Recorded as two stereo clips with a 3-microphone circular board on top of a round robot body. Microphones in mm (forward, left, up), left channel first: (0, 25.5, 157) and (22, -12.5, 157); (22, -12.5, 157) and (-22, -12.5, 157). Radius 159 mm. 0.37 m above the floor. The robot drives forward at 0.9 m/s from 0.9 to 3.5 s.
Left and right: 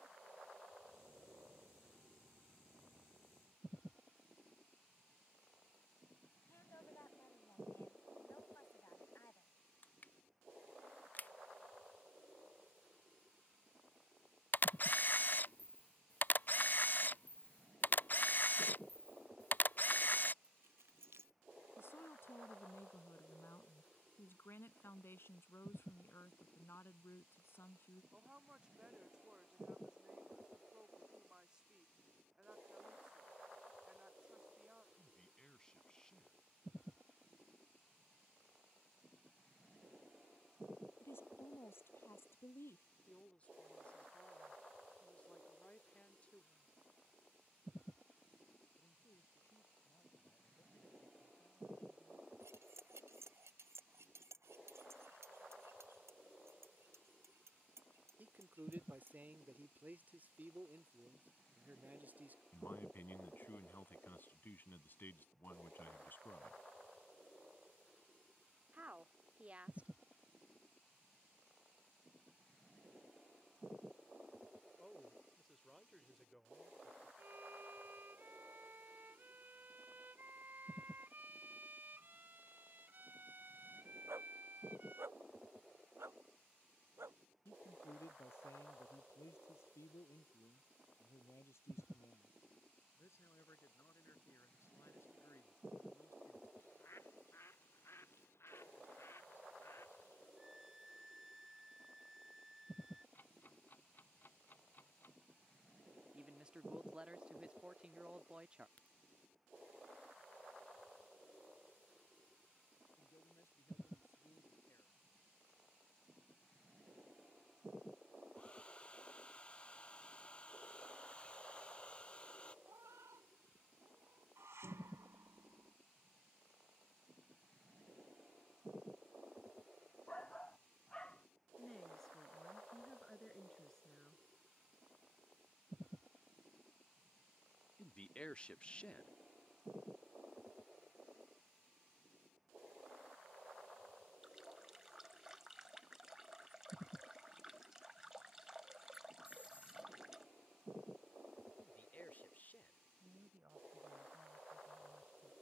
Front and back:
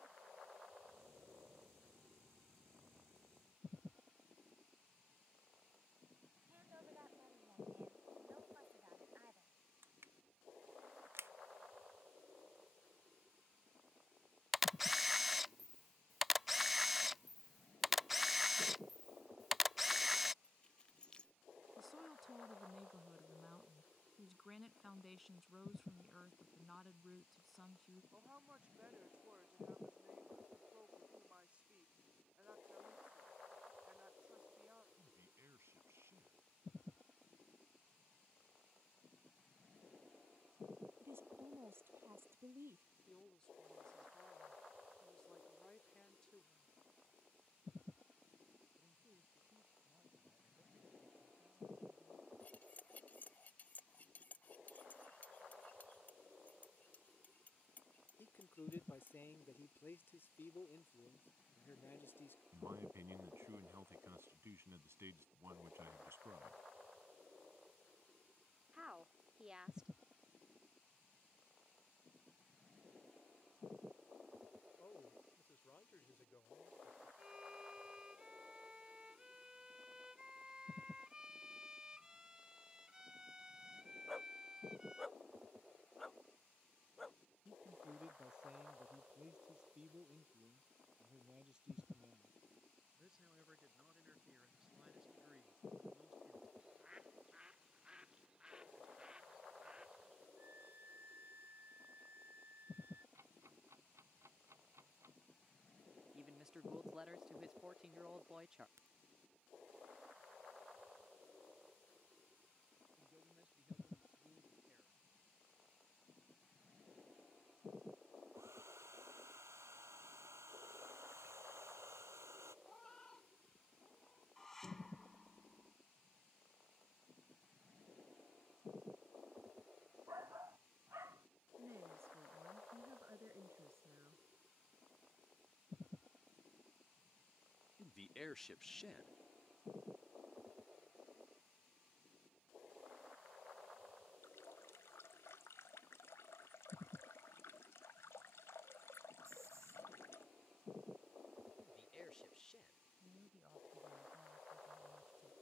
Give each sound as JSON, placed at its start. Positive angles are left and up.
{"t": 6.5, "sound": "a woman speaking", "azimuth_deg": 140}
{"t": 9.8, "sound": "crushing", "azimuth_deg": 165}
{"t": 14.5, "sound": "a camera shutter", "azimuth_deg": 95}
{"t": 20.4, "sound": "keys jangling", "azimuth_deg": -70}
{"t": 21.8, "sound": "a woman speaking", "azimuth_deg": 90}
{"t": 28.1, "sound": "a woman speaking", "azimuth_deg": -125}
{"t": 35.0, "sound": "a man speaking", "azimuth_deg": -165}
{"t": 41.0, "sound": "a woman speaking", "azimuth_deg": 150}
{"t": 43.1, "sound": "a woman speaking", "azimuth_deg": 70}
{"t": 48.8, "sound": "a man speaking", "azimuth_deg": 135}
{"t": 52.4, "sound": "cutlery clinking", "azimuth_deg": -50}
{"t": 58.2, "sound": "a man speaking", "azimuth_deg": -20}
{"t": 62.5, "sound": "a man speaking", "azimuth_deg": 165}
{"t": 68.7, "sound": "a woman speaking", "azimuth_deg": -110}
{"t": 74.8, "sound": "a man speaking", "azimuth_deg": 35}
{"t": 77.2, "sound": "a violin", "azimuth_deg": -105}
{"t": 84.1, "sound": "a dog barking", "azimuth_deg": -85}
{"t": 87.5, "sound": "a man speaking", "azimuth_deg": 110}
{"t": 93.0, "sound": "a man speaking", "azimuth_deg": 105}
{"t": 96.6, "sound": "a bird", "azimuth_deg": 110}
{"t": 100.4, "sound": "a violin", "azimuth_deg": -140}
{"t": 103.2, "sound": "ticking", "azimuth_deg": 165}
{"t": 106.1, "sound": "a man speaking", "azimuth_deg": -110}
{"t": 108.8, "sound": "a crack", "azimuth_deg": 175}
{"t": 113.0, "sound": "a man speaking", "azimuth_deg": 110}
{"t": 118.3, "sound": "a hair dryer", "azimuth_deg": -175}
{"t": 122.7, "sound": "a cat meowing", "azimuth_deg": -75}
{"t": 124.4, "sound": "dishes clattering", "azimuth_deg": -80}
{"t": 130.1, "sound": "a shout", "azimuth_deg": -170}
{"t": 131.6, "sound": "a woman speaking", "azimuth_deg": -160}
{"t": 137.8, "sound": "a man speaking", "azimuth_deg": 75}
{"t": 144.2, "sound": "a running tap", "azimuth_deg": 20}
{"t": 149.2, "sound": "a hiss", "azimuth_deg": 170}
{"t": 151.6, "sound": "a man speaking", "azimuth_deg": 75}
{"t": 153.0, "sound": "a woman speaking", "azimuth_deg": -105}